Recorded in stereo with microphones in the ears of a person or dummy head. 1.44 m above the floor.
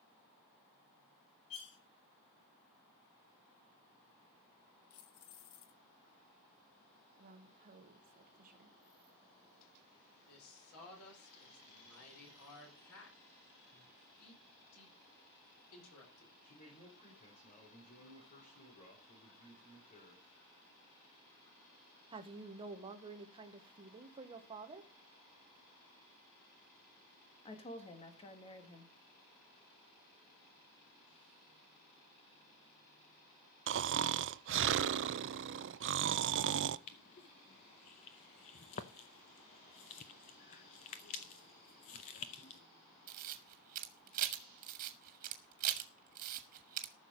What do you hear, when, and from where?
1.5 s cutlery clinking: 70° left (ahead or behind), 4 m
4.9 s keys jangling: 70° left (ahead or behind), 1.4 m
7.2 s a woman speaking: 45° right (ahead or behind), 1.5 m
10.3 s a woman speaking: 80° left, 5 m
16.4 s a man speaking: 40° left (ahead or behind), 3.5 m
22.1 s a woman speaking: 30° right (ahead or behind), 1.5 m
27.4 s a woman speaking: 25° left (ahead or behind), 1.8 m
33.7 s snoring: 60° right (ahead or behind), 0.5 m
36.9 s crushing: 25° left (ahead or behind), 0.6 m
43.1 s a camera shutter: 50° right (ahead or behind), 1.5 m